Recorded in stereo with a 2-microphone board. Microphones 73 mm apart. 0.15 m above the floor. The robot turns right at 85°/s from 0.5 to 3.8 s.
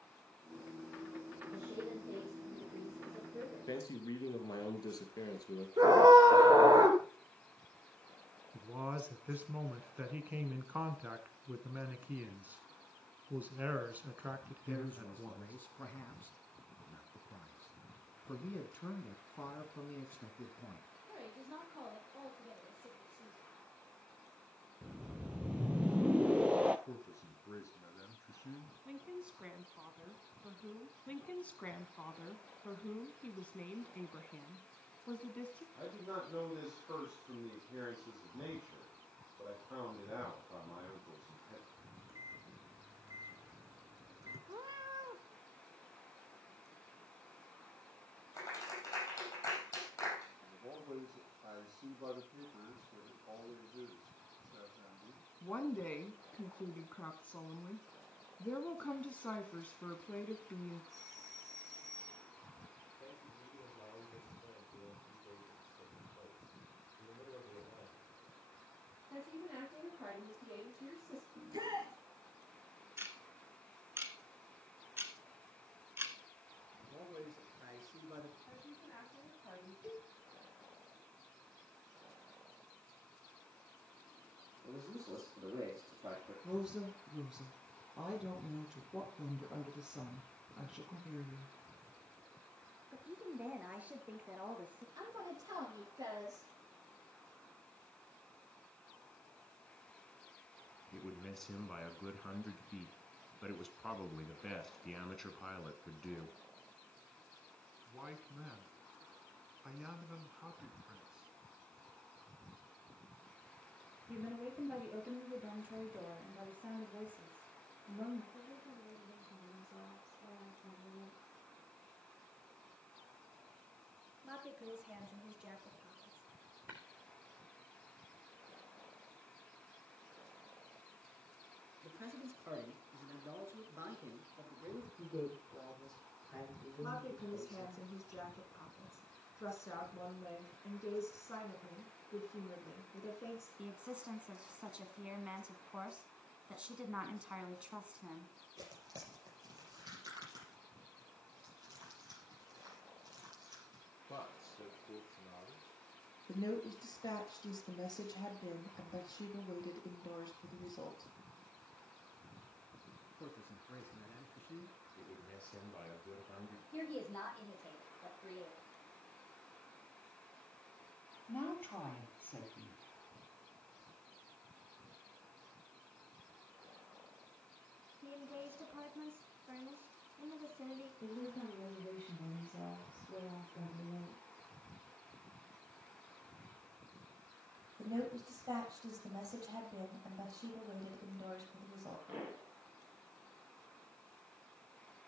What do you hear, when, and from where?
1.5 s a woman speaking: straight behind, 8 m; by 3.6 s 5° right, 8 m
3.7 s a man speaking: 60° left (ahead or behind), 2.5 m
5.8 s a scream: 60° right (ahead or behind), 2.5 m
8.5 s a man speaking: 25° right (ahead or behind), 1.2 m
14.7 s a man speaking: 25° left (ahead or behind), 1.4 m
21.1 s a woman speaking: 15° right (ahead or behind), 5 m
24.8 s a whoosh: 20° right (ahead or behind), 0.5 m
26.9 s a man speaking: 40° left (ahead or behind), 2 m
28.9 s a woman speaking: 15° right (ahead or behind), 1.2 m
31.1 s a woman speaking: 20° left (ahead or behind), 1.1 m
35.8 s a man speaking: 10° right (ahead or behind), 5.5 m
41.8 s a microwave: 50° right (ahead or behind), 1.6 m
44.5 s a cat meowing: 70° right (ahead or behind), 1.2 m
48.4 s a clap: 45° left (ahead or behind), 5 m
50.4 s a man speaking: 70° right (ahead or behind), 4.5 m
55.4 s a woman speaking: 20° left (ahead or behind), 1.1 m
60.9 s a doorbell: 55° right (ahead or behind), 4.5 m
63.0 s a man speaking: 35° left (ahead or behind), 6.5 m
69.1 s a woman speaking: 10° right (ahead or behind), 5.5 m
71.3 s a shout: 65° right (ahead or behind), 2.5 m
73.0 s ticking: 35° right (ahead or behind), 1.4 m
76.7 s a man speaking: 50° right (ahead or behind), 2.5 m
78.5 s a woman speaking: 35° left (ahead or behind), 7 m
79.8 s a cowbell: 15° right (ahead or behind), 3 m
84.6 s a man speaking: 50° right (ahead or behind), 4.5 m
86.4 s a woman speaking: 5° right (ahead or behind), 2.5 m
92.9 s a woman speaking: 20° right (ahead or behind), 2 m
95.0 s a woman speaking: 60° right (ahead or behind), 3 m
100.9 s a man speaking: 5° left (ahead or behind), 1.1 m
107.9 s a man speaking: 10° right (ahead or behind), 1.6 m
114.1 s a woman speaking: 20° right (ahead or behind), 3.5 m
118.3 s a woman speaking: 25° left (ahead or behind), 6.5 m
124.2 s a woman speaking: 15° right (ahead or behind), 2.5 m
126.7 s tapping: 25° right (ahead or behind), 3 m
131.8 s a man speaking: 35° right (ahead or behind), 2.5 m
135.0 s a man speaking: 10° left (ahead or behind), 6 m
136.8 s a woman speaking: 40° left (ahead or behind), 7 m
143.6 s a woman speaking: 15° right (ahead or behind), 1.3 m
148.6 s tearing paper: 60° right (ahead or behind), 4 m
154.1 s a man speaking: 45° left (ahead or behind), 3 m
156.3 s a woman speaking: 65° left (ahead or behind), 2.5 m
163.2 s a man speaking: 30° left (ahead or behind), 1.7 m
165.0 s a man speaking: 20° left (ahead or behind), 4 m
166.7 s a woman speaking: 20° left (ahead or behind), 5.5 m
171.3 s a woman speaking: 25° left (ahead or behind), 4 m
178.0 s a woman speaking: 30° right (ahead or behind), 1.4 m
181.0 s a woman speaking: 25° left (ahead or behind), 4 m
187.8 s a woman speaking: 55° right (ahead or behind), 4.5 m
192.1 s a pop: 25° right (ahead or behind), 5.5 m